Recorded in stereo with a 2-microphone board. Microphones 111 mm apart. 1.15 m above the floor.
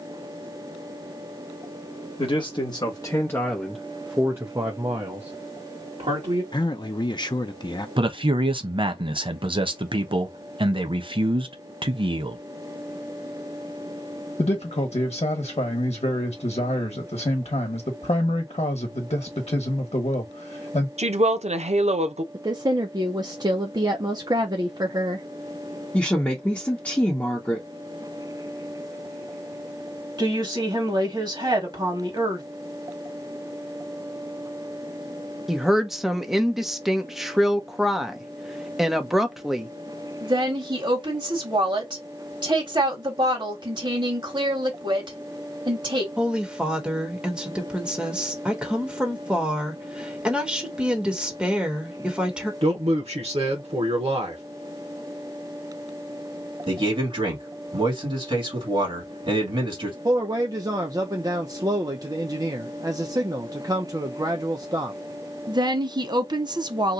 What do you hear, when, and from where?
2.2 s a man speaking: 50° left (ahead or behind), 1.1 m; by 6.4 s 65° right (ahead or behind), 1.5 m
6.5 s a man speaking: 40° left (ahead or behind), 0.6 m
8.0 s a man speaking: 50° right (ahead or behind), 0.7 m
14.4 s a man speaking: 70° left (ahead or behind), 1.0 m
21.0 s a woman speaking: 85° right, 0.6 m
22.3 s a woman speaking: 40° right (ahead or behind), 0.6 m
25.9 s a woman speaking: 15° left (ahead or behind), 1.0 m
30.2 s a woman speaking: 40° right (ahead or behind), 1.8 m
35.5 s a woman speaking: centre (ahead or behind), 0.7 m
40.2 s a woman speaking: 45° right (ahead or behind), 1.7 m
46.2 s a woman speaking: 10° right (ahead or behind), 1.1 m
52.6 s a man speaking: 65° right (ahead or behind), 0.9 m
56.7 s a man speaking: 45° right (ahead or behind), 1.9 m
60.0 s a man speaking: 35° right (ahead or behind), 0.6 m
65.5 s a woman speaking: 40° right (ahead or behind), 0.7 m